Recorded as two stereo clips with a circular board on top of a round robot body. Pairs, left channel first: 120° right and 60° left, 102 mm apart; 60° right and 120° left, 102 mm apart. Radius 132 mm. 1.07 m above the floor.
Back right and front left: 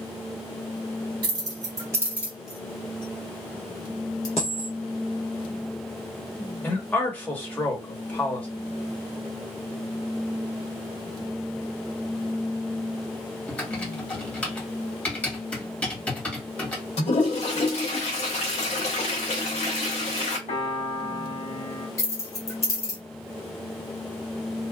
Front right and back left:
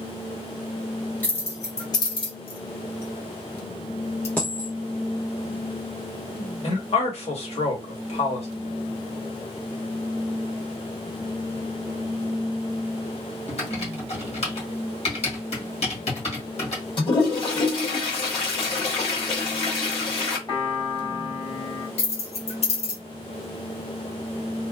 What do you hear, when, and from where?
1.2 s keys jangling: 10° left, 1.1 m; by 4.3 s 70° right, 1.3 m
4.4 s a dropped coin: 135° right, 0.6 m
6.6 s a man speaking: 45° right, 1.5 m
13.5 s typing on a keyboard: 45° right, 1.5 m
17.0 s a toilet flushing: 100° right, 1.6 m
20.5 s a piano: 110° right, 2 m
22.0 s keys jangling: 60° right, 1.3 m